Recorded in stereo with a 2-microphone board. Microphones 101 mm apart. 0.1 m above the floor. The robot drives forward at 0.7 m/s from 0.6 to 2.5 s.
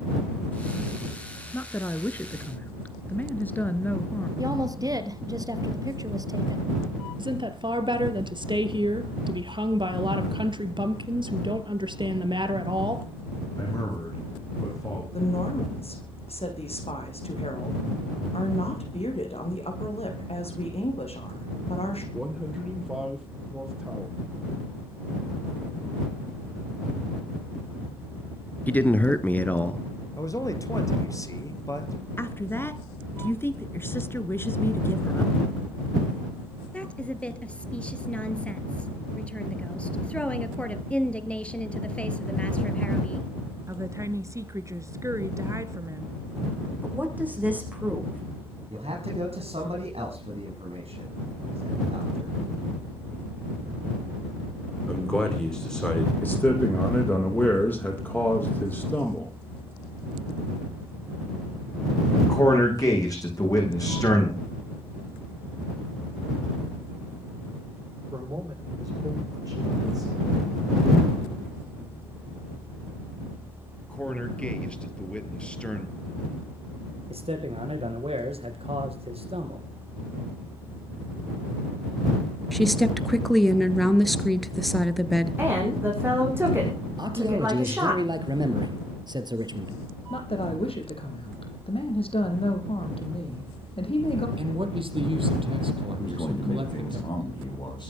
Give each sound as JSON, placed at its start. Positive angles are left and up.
{"t": 1.5, "sound": "a woman speaking", "side_deg": 20, "distance_m": 1.1}
{"t": 4.4, "sound": "a woman speaking", "side_deg": -35, "distance_m": 1.9}
{"t": 7.2, "sound": "a woman speaking", "side_deg": -50, "distance_m": 2.0}
{"t": 13.6, "sound": "a man speaking", "side_deg": 35, "distance_m": 6.0}
{"t": 15.1, "sound": "a woman speaking", "side_deg": 75, "distance_m": 5.0}
{"t": 22.1, "sound": "a man speaking", "side_deg": -5, "distance_m": 3.0}
{"t": 28.7, "sound": "a man speaking", "side_deg": 15, "distance_m": 1.2}
{"t": 30.2, "sound": "a man speaking", "side_deg": 30, "distance_m": 2.0}
{"t": 32.2, "sound": "a woman speaking", "side_deg": 20, "distance_m": 1.5}
{"t": 36.7, "sound": "a woman speaking", "side_deg": 10, "distance_m": 1.8}
{"t": 43.7, "sound": "a woman speaking", "side_deg": -30, "distance_m": 1.2}
{"t": 46.8, "sound": "a woman speaking", "side_deg": -15, "distance_m": 6.0}
{"t": 48.7, "sound": "a man speaking", "side_deg": -75, "distance_m": 5.5}
{"t": 54.9, "sound": "a man speaking", "side_deg": 5, "distance_m": 6.0}
{"t": 56.2, "sound": "a man speaking", "side_deg": 15, "distance_m": 5.0}
{"t": 62.2, "sound": "a man speaking", "side_deg": 35, "distance_m": 7.5}
{"t": 68.1, "sound": "a man speaking", "side_deg": -35, "distance_m": 8.5}
{"t": 73.8, "sound": "a man speaking", "side_deg": 10, "distance_m": 2.5}
{"t": 77.1, "sound": "a man speaking", "side_deg": -70, "distance_m": 4.0}
{"t": 82.5, "sound": "a woman speaking", "side_deg": 0, "distance_m": 1.4}
{"t": 85.4, "sound": "a woman speaking", "side_deg": -20, "distance_m": 5.5}
{"t": 87.0, "sound": "a man speaking", "side_deg": -45, "distance_m": 2.5}
{"t": 90.1, "sound": "a woman speaking", "side_deg": 65, "distance_m": 4.0}
{"t": 94.4, "sound": "a man speaking", "side_deg": -60, "distance_m": 3.0}
{"t": 96.0, "sound": "a man speaking", "side_deg": 45, "distance_m": 7.0}